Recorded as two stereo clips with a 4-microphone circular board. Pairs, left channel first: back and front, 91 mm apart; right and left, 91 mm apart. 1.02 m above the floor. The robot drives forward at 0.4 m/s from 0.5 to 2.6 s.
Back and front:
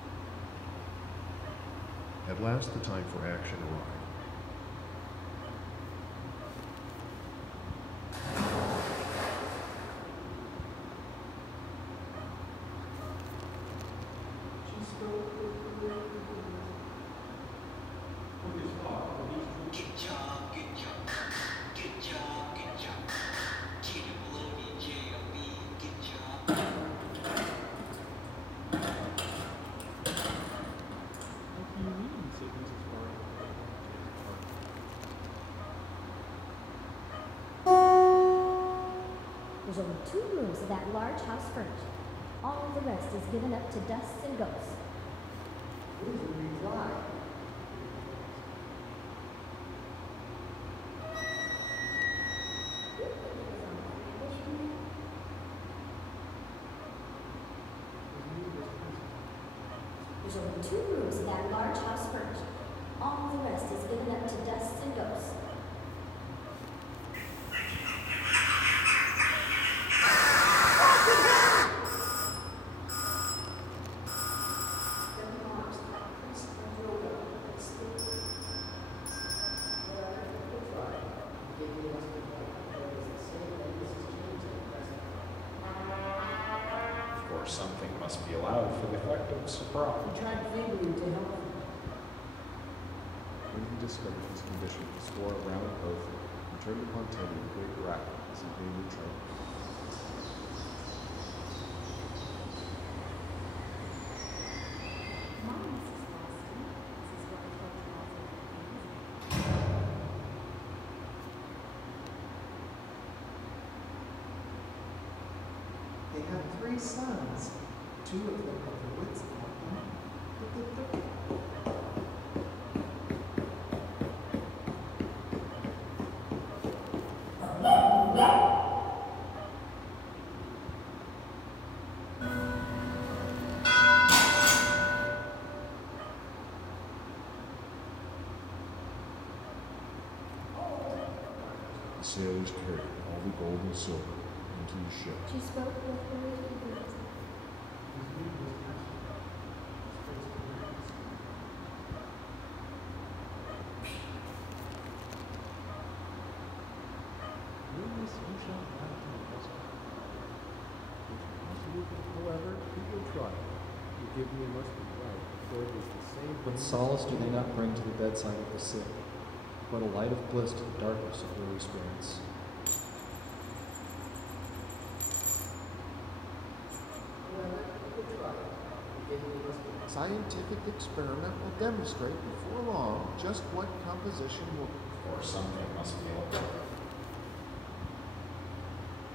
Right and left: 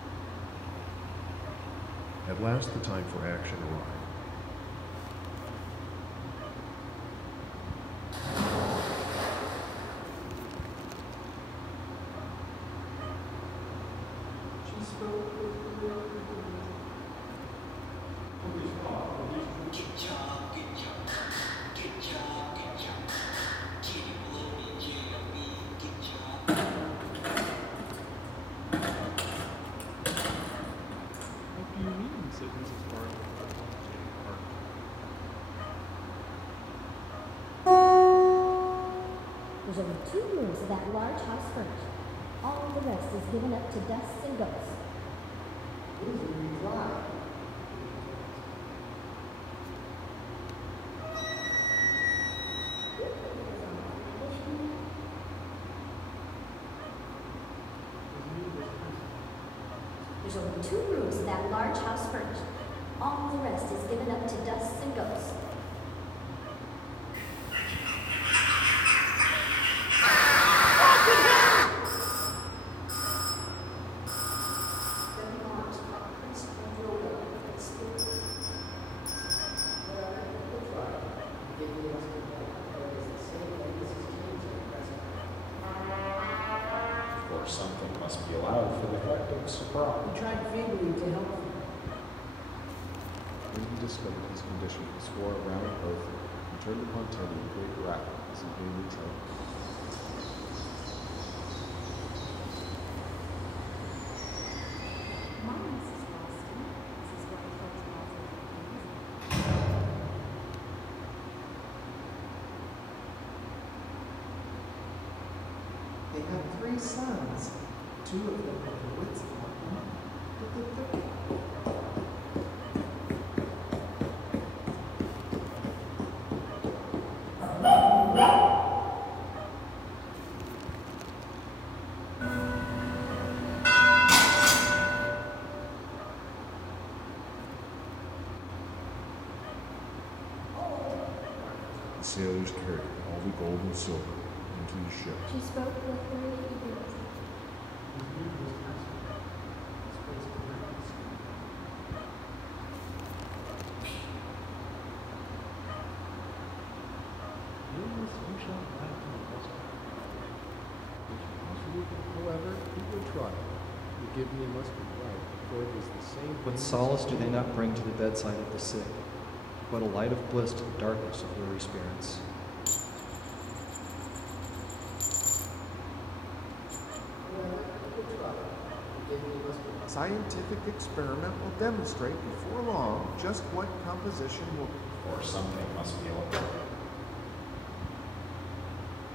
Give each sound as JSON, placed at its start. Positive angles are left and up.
{"t": 2.3, "sound": "a man speaking", "azimuth_deg": 110, "distance_m": 0.5}
{"t": 8.1, "sound": "a splash", "azimuth_deg": 120, "distance_m": 2.5}
{"t": 14.7, "sound": "a woman speaking", "azimuth_deg": -175, "distance_m": 2.5}
{"t": 18.4, "sound": "a man speaking", "azimuth_deg": 125, "distance_m": 4.0}
{"t": 19.7, "sound": "singing", "azimuth_deg": -100, "distance_m": 1.7}
{"t": 26.5, "sound": "a clunk", "azimuth_deg": -20, "distance_m": 2.0}
{"t": 31.6, "sound": "a man speaking", "azimuth_deg": 0, "distance_m": 0.7}
{"t": 37.7, "sound": "a guitar", "azimuth_deg": -155, "distance_m": 3.5}
{"t": 39.7, "sound": "a woman speaking", "azimuth_deg": 90, "distance_m": 0.7}
{"t": 45.9, "sound": "a man speaking", "azimuth_deg": -45, "distance_m": 3.0}
{"t": 51.0, "sound": "a flute", "azimuth_deg": 45, "distance_m": 3.5}
{"t": 53.0, "sound": "a woman speaking", "azimuth_deg": -50, "distance_m": 3.5}
{"t": 58.1, "sound": "a man speaking", "azimuth_deg": 15, "distance_m": 2.5}
{"t": 60.2, "sound": "a woman speaking", "azimuth_deg": -170, "distance_m": 2.5}
{"t": 67.1, "sound": "a bird", "azimuth_deg": 60, "distance_m": 1.4}
{"t": 70.0, "sound": "a scream", "azimuth_deg": -150, "distance_m": 0.7}
{"t": 71.8, "sound": "a doorbell", "azimuth_deg": -125, "distance_m": 2.0}
{"t": 75.2, "sound": "a woman speaking", "azimuth_deg": 145, "distance_m": 3.5}
{"t": 78.0, "sound": "a bell", "azimuth_deg": 135, "distance_m": 5.0}
{"t": 79.8, "sound": "a man speaking", "azimuth_deg": 150, "distance_m": 5.0}
{"t": 85.6, "sound": "a trumpet", "azimuth_deg": 140, "distance_m": 3.5}
{"t": 87.1, "sound": "a man speaking", "azimuth_deg": -90, "distance_m": 1.8}
{"t": 90.0, "sound": "a woman speaking", "azimuth_deg": 25, "distance_m": 3.0}
{"t": 93.5, "sound": "a man speaking", "azimuth_deg": -130, "distance_m": 1.0}
{"t": 99.3, "sound": "a bird", "azimuth_deg": 75, "distance_m": 5.0}
{"t": 105.4, "sound": "a woman speaking", "azimuth_deg": -35, "distance_m": 2.0}
{"t": 109.2, "sound": "a door slam", "azimuth_deg": -165, "distance_m": 5.5}
{"t": 116.1, "sound": "a woman speaking", "azimuth_deg": 50, "distance_m": 2.0}
{"t": 120.9, "sound": "footsteps", "azimuth_deg": -100, "distance_m": 1.9}
{"t": 127.4, "sound": "a dog barking", "azimuth_deg": -160, "distance_m": 5.5}
{"t": 132.2, "sound": "a bell", "azimuth_deg": -155, "distance_m": 2.0}
{"t": 134.1, "sound": "breaking glass", "azimuth_deg": 175, "distance_m": 3.0}
{"t": 140.5, "sound": "a man speaking", "azimuth_deg": 145, "distance_m": 3.0}
{"t": 142.0, "sound": "a man speaking", "azimuth_deg": 30, "distance_m": 0.7}
{"t": 145.3, "sound": "a woman speaking", "azimuth_deg": -15, "distance_m": 1.8}
{"t": 147.9, "sound": "a man speaking", "azimuth_deg": -5, "distance_m": 2.0}
{"t": 153.8, "sound": "whispering", "azimuth_deg": 60, "distance_m": 1.8}
{"t": 157.6, "sound": "a man speaking", "azimuth_deg": -20, "distance_m": 1.1}
{"t": 162.1, "sound": "a man speaking", "azimuth_deg": 180, "distance_m": 0.5}
{"t": 166.4, "sound": "a man speaking", "azimuth_deg": -10, "distance_m": 0.9}
{"t": 172.7, "sound": "dishes clattering", "azimuth_deg": -105, "distance_m": 0.6}
{"t": 177.3, "sound": "a man speaking", "azimuth_deg": -60, "distance_m": 2.5}
{"t": 179.9, "sound": "a man speaking", "azimuth_deg": -30, "distance_m": 0.8}
{"t": 184.9, "sound": "a man speaking", "azimuth_deg": -165, "distance_m": 2.5}
{"t": 186.3, "sound": "a microwave", "azimuth_deg": 170, "distance_m": 0.8}